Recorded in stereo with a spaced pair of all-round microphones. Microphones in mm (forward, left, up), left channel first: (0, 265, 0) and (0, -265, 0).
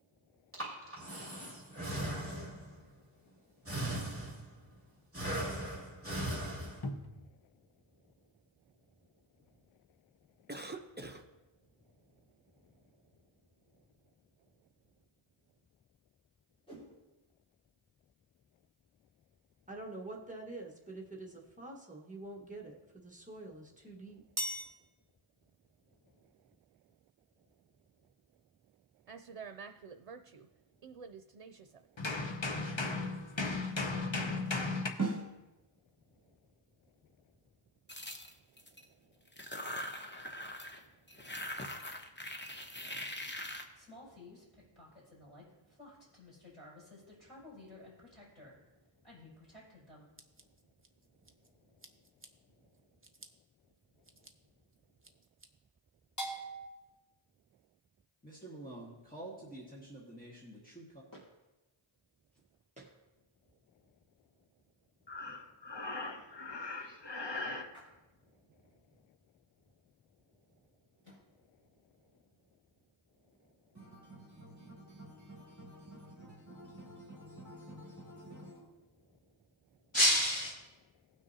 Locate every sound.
0.5 s breathing: 25° right (ahead or behind), 2.5 m
6.8 s a cupboard door: 45° left (ahead or behind), 0.6 m
10.5 s a cough: 20° right (ahead or behind), 0.7 m
16.7 s a whoosh: 10° left (ahead or behind), 3 m
19.7 s a woman speaking: 15° right (ahead or behind), 1.3 m
24.4 s a chime: 35° right (ahead or behind), 1.3 m
29.1 s a woman speaking: 85° right, 0.6 m
32.0 s hammering: 55° left (ahead or behind), 0.8 m
35.0 s a snare drum: 35° right (ahead or behind), 2 m
37.9 s a crack: 20° left (ahead or behind), 0.7 m
43.8 s a woman speaking: 70° left (ahead or behind), 5.5 m
50.2 s scissors: 25° right (ahead or behind), 0.6 m
56.2 s a bell: 30° left (ahead or behind), 1.9 m
58.2 s a man speaking: 15° left (ahead or behind), 1.4 m
61.1 s footsteps: 35° left (ahead or behind), 3 m; by 62.9 s 15° right (ahead or behind), 2 m
65.1 s breathing: 50° left (ahead or behind), 0.8 m
67.7 s a splash: 40° left (ahead or behind), 3.5 m
71.0 s a microwave: 75° left (ahead or behind), 5.5 m
73.8 s a guitar: 30° right (ahead or behind), 2.5 m
79.9 s breaking glass: 60° left (ahead or behind), 3.5 m